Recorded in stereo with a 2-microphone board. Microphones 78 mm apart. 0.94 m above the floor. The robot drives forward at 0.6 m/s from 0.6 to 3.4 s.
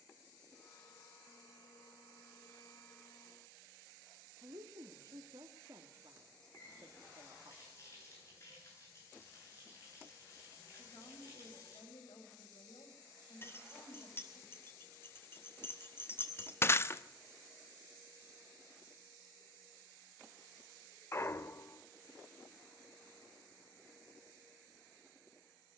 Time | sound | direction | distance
4.4 | a woman speaking | 65° right (ahead or behind) | 1.7 m
6.5 | a running tap | 35° left (ahead or behind) | 9 m
10.8 | a woman speaking | 75° left (ahead or behind) | 6.5 m
13.4 | keys jangling | 30° left (ahead or behind) | 2.5 m
16.6 | breaking glass | 30° left (ahead or behind) | 0.7 m
21.1 | a clunk | 35° left (ahead or behind) | 0.8 m